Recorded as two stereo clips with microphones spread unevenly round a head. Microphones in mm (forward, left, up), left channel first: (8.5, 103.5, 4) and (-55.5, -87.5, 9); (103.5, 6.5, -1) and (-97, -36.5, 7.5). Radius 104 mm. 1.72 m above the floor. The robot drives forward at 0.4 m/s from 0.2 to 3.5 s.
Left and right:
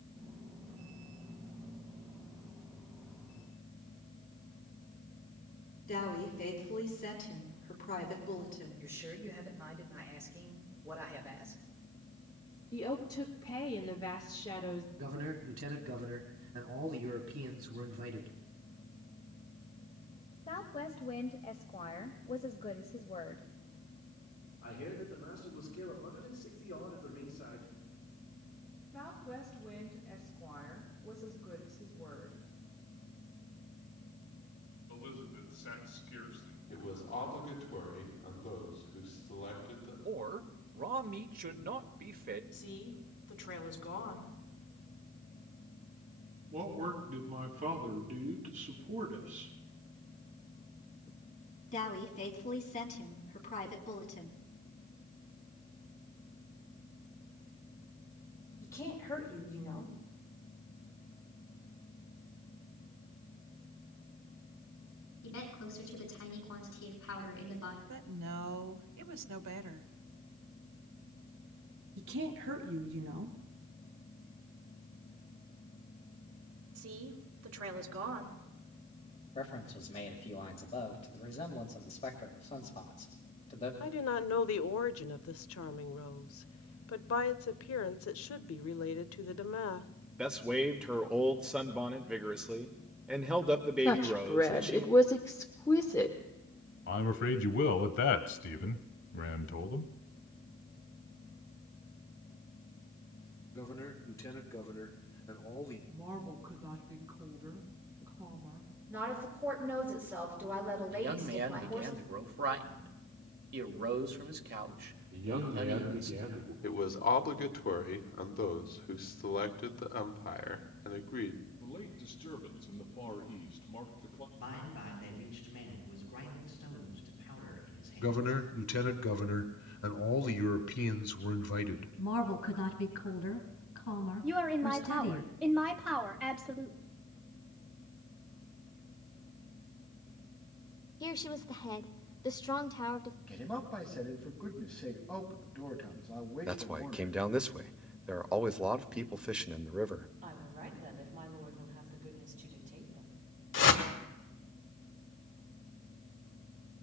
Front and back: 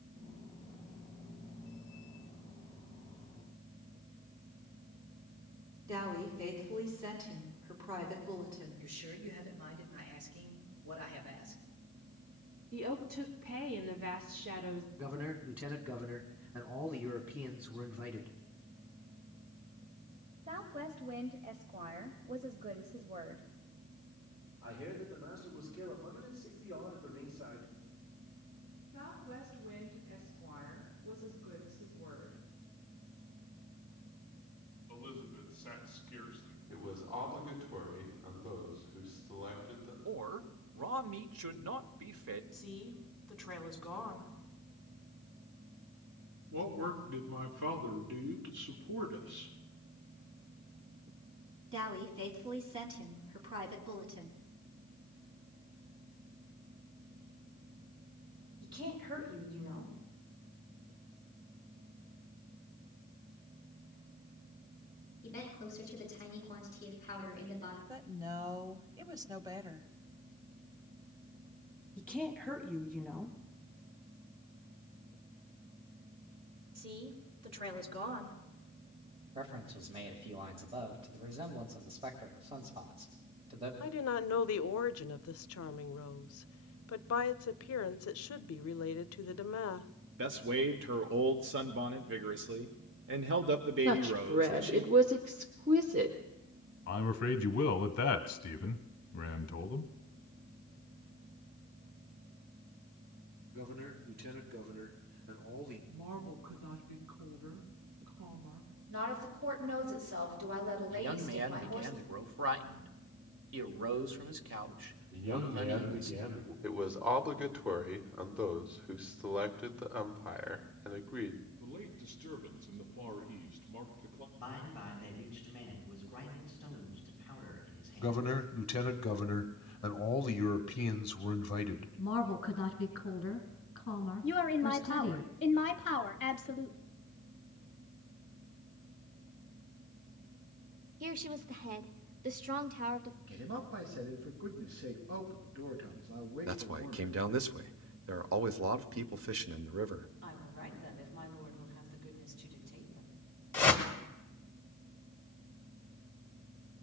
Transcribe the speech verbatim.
Dowie faithfully sent him her private bulletin. You're sure you haven't minded my asking what I have asked? The oak took pay in the vast shadows. Governor, Lieutenant Governor, and all the Europeans were invited. Southwest Wind, Esquire, was as good as his word. I hear that the master will scale one hundred sixty odd at the ringside. Southwest Wind, Esquire, was as good as his word. Elizabeth sat scarcely. It was obligatory on those who selected the... Or, raw meat should not be fed. See, the trail is gone. What work did my father do to support us? Dowie faithfully sent him her private bulletin. He can't hurt you, you know. He bent closer to the tiny quantity of powder in the bottle. But no, it was no better. He can't hurt you, you know. See, the trail is gone. Reference was made a few lines above to the resemblance of the spectrum of sunspots. To the... I do not know the origin of this charming rose, but by its appearance it should be related to the damath. Bess waved her old sunbonnet vigorously and held up the baby Such rose. Bread, she... it was exquisite. I'm afraid you will at that, Stephen, Rand told him. Governor, Lieutenant Governor, and all the... Marble could not have been colder, calmer. Not if the court knows itself do I let a lady... The young man began to grow frightened. He arose from his couch. The young man began... It was obligatory on those who selected the Empire and agreed. The late disturbance in the Far East marked the clock. By and by they reached a man who was grinding stones to powder in his hand. Governor, Lieutenant Governor, and all the Europeans were invited. Marble could not be colder, calmer. You are in my steadier. power. In my power, absolute. Here she was the head, the strong tower of... Get him up, I said, and for goodness sake, open the door, Thomas. I'll wait. That's why it came down this way. There are always a lot of people fishing in the river. I will write them if my lord will have the goodness to dictate them.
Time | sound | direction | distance
5.9 | a woman speaking | 120° left | 3 m
8.8 | a man speaking | 175° left | 5 m
12.7 | a woman speaking | 140° left | 3 m
15.0 | a man speaking | 85° right | 1.5 m
20.5 | a woman speaking | 130° left | 0.9 m
24.6 | a man speaking | 120° left | 8 m
28.9 | a woman speaking | 160° left | 5 m
34.9 | a man speaking | 95° left | 6.5 m
36.7 | a man speaking | 125° left | 8 m
40.0 | a man speaking | 155° right | 0.9 m
42.5 | a woman speaking | 100° left | 2.5 m
46.5 | a man speaking | 160° right | 4 m
51.7 | a woman speaking | 125° left | 2.5 m
58.6 | a woman speaking | 145° left | 8.5 m
65.2 | a woman speaking | 90° left | 8 m
67.9 | a woman speaking | 95° right | 1.1 m
72.0 | a woman speaking | 85° right | 2 m
76.8 | a woman speaking | 125° right | 3 m
79.3 | a man speaking | 130° left | 1.6 m
83.8 | a woman speaking | 40° left | 0.5 m
90.2 | a man speaking | 165° left | 0.8 m
93.8 | a woman speaking | 145° left | 0.9 m
96.9 | a man speaking | 60° left | 0.9 m
103.5 | a man speaking | 145° left | 3.5 m
105.9 | a woman speaking | 175° left | 2 m
108.9 | a woman speaking | 170° left | 5.5 m
110.9 | a man speaking | 145° right | 1.4 m
115.1 | a man speaking | 130° right | 3.5 m
116.6 | a man speaking | 110° left | 1.0 m
121.6 | a man speaking | 135° left | 2.5 m
124.4 | a man speaking | 95° left | 5.5 m
128.0 | a man speaking | 80° left | 1.0 m
132.0 | a woman speaking | 75° left | 1.7 m
134.2 | a woman speaking | 30° right | 0.6 m
141.0 | a woman speaking | 145° left | 0.7 m
143.3 | a man speaking | 155° left | 1.6 m
146.5 | a man speaking | 165° left | 0.7 m
150.2 | a woman speaking | 160° right | 8 m
153.5 | a whoosh | 95° left | 1.4 m